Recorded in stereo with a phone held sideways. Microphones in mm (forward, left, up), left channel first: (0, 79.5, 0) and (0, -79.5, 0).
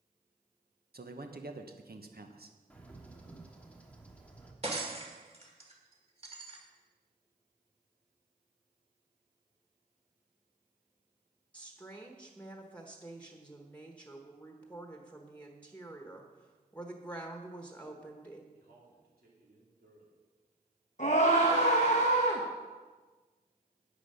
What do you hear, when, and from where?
0.9 s a man speaking: 75° right (ahead or behind), 1.0 m
2.7 s a bird: 10° left (ahead or behind), 1.3 m
4.6 s breaking glass: 40° right (ahead or behind), 1.8 m
11.5 s a woman speaking: 10° left (ahead or behind), 1.2 m
18.5 s a man speaking: 80° right, 3.5 m
21.0 s a scream: 50° left (ahead or behind), 1.3 m